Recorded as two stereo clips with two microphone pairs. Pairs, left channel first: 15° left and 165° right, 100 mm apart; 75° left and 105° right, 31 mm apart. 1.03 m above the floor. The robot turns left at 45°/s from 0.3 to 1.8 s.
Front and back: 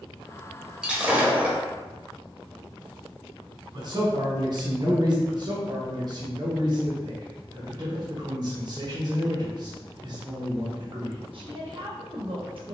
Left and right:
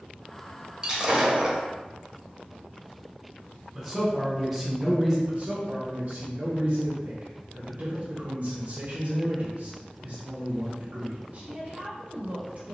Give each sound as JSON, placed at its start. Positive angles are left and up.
{"t": 0.8, "sound": "breaking glass", "azimuth_deg": -95, "distance_m": 0.8}
{"t": 3.8, "sound": "a man speaking", "azimuth_deg": 165, "distance_m": 1.2}
{"t": 5.3, "sound": "a man speaking", "azimuth_deg": -125, "distance_m": 0.7}
{"t": 11.3, "sound": "a woman speaking", "azimuth_deg": -145, "distance_m": 0.8}